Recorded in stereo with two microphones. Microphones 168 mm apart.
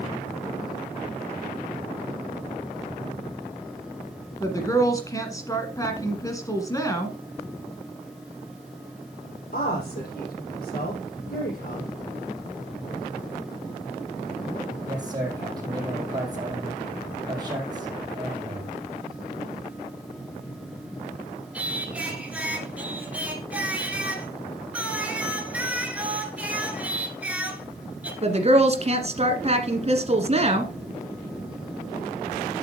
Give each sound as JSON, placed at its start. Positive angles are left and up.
{"t": 4.4, "sound": "a woman speaking", "side_deg": 20, "distance_m": 1.5}
{"t": 9.5, "sound": "a woman speaking", "side_deg": 60, "distance_m": 5.0}
{"t": 14.9, "sound": "a man speaking", "side_deg": -25, "distance_m": 4.0}
{"t": 21.5, "sound": "singing", "side_deg": -10, "distance_m": 1.5}
{"t": 28.2, "sound": "a woman speaking", "side_deg": -40, "distance_m": 1.4}